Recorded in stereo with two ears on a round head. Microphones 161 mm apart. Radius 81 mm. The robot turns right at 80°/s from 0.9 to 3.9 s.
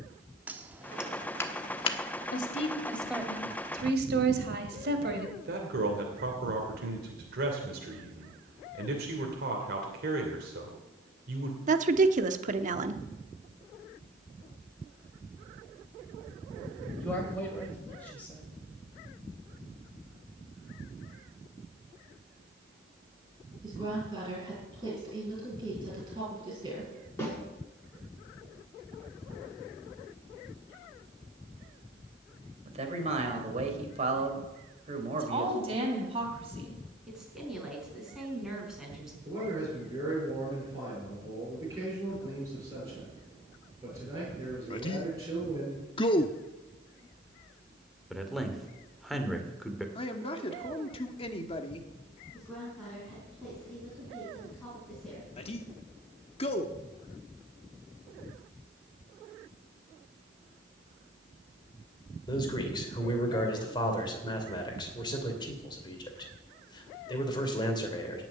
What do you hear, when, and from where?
0.5 s scissors: 10° right (ahead or behind), 1.2 m; by 2.0 s 35° left (ahead or behind), 1.2 m
2.3 s a woman speaking: 120° left, 2.5 m; by 5.3 s 115° right, 2.5 m
5.4 s a man speaking: 55° right (ahead or behind), 2.5 m
11.7 s a woman speaking: 45° right (ahead or behind), 1.0 m
17.0 s a man speaking: 10° left (ahead or behind), 2 m
23.6 s a woman speaking: 20° right (ahead or behind), 9.5 m
27.2 s a snare drum: 15° left (ahead or behind), 7 m
32.6 s a man speaking: 35° right (ahead or behind), 2.5 m
35.1 s a woman speaking: 30° right (ahead or behind), 3.5 m
37.1 s a woman speaking: 5° right (ahead or behind), 5.5 m
39.2 s a man speaking: 20° right (ahead or behind), 9 m
44.7 s a man speaking: 30° left (ahead or behind), 0.8 m
48.1 s a man speaking: centre (ahead or behind), 2 m
50.0 s a man speaking: 30° left (ahead or behind), 1.4 m
52.3 s a woman speaking: 5° left (ahead or behind), 5 m
55.4 s a man speaking: 35° left (ahead or behind), 1.3 m
62.3 s a man speaking: 25° left (ahead or behind), 2.5 m